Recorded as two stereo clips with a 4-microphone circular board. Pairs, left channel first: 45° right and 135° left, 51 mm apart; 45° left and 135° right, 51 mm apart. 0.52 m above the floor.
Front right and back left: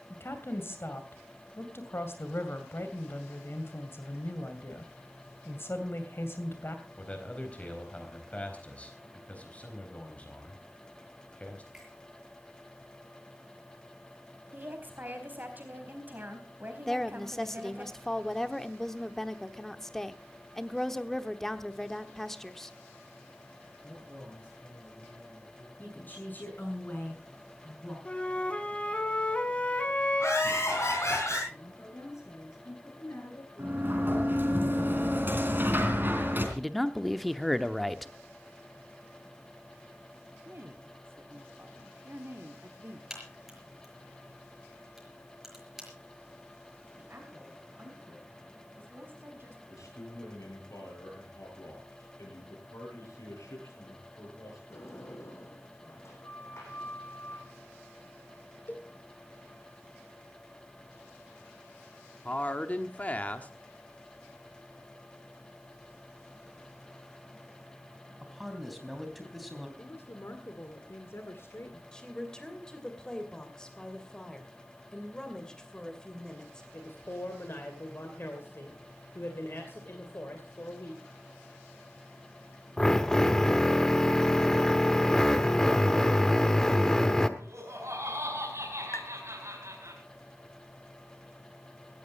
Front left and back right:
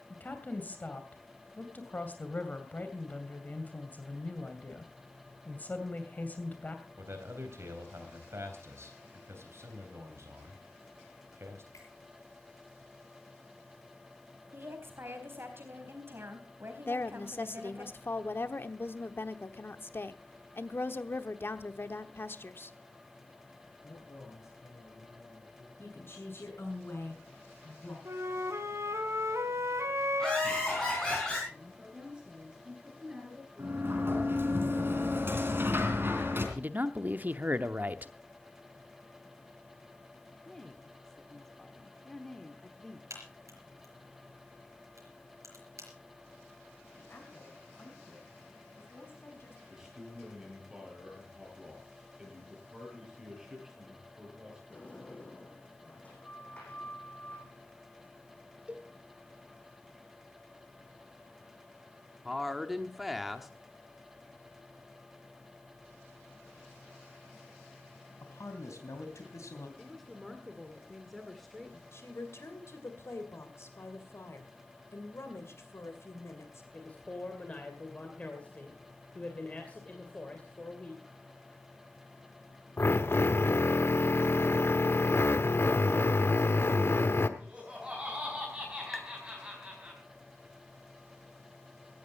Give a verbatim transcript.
The captain stopped, looked across the river, brightened under the influence of a new idea, and suddenly hastened back. With that other tale of how Hephaestus, because of similar goings-on, cast. He expired this afternoon in town, where he there of necessity must fall whatever in bosom of Benica cannot stay, and grows a river down through verdant pastures. You could choose your own way. He did not believe he heard aright. Hard and fast. Upon this, Noah took the cylinder. It was remarkable that things ever straightened. She returned to the play box by the fire and rummaged for a few minutes. It was poor, maniacal von Harrelstein, who had been absent in the forest for a week.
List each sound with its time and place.
0.1 s a woman speaking: 10° right, 2.5 m
7.0 s a man speaking: 105° right, 4 m
11.7 s a finger snap: 55° left, 9.5 m
14.5 s a woman speaking: 175° right, 4 m
16.9 s a woman speaking: 35° left, 0.9 m
23.8 s a man speaking: 60° left, 7 m
25.8 s a woman speaking: 10° left, 6.5 m
28.1 s a flute: 110° right, 1.4 m
30.2 s laughter: 35° right, 5.5 m
31.5 s a woman speaking: 60° right, 7.5 m
33.6 s a sliding door: 175° right, 3.5 m
36.5 s a man speaking: 135° right, 0.7 m
40.5 s a woman speaking: 125° left, 1.1 m
43.1 s a crack: 140° right, 5 m
47.0 s a woman speaking: 90° left, 5.5 m
49.7 s a man speaking: 55° right, 9 m
54.7 s a sliding door: 15° right, 6 m
58.7 s a cowbell: 75° right, 1.7 m
62.2 s a woman speaking: 45° right, 1.1 m
68.2 s a man speaking: 45° left, 3 m
69.8 s a woman speaking: 40° right, 1.7 m
71.9 s a woman speaking: 30° left, 2.5 m
76.7 s a man speaking: 10° right, 2.5 m
82.8 s a drill: 35° left, 1.0 m
87.4 s laughter: 145° left, 4.5 m
88.9 s tapping: 40° right, 0.9 m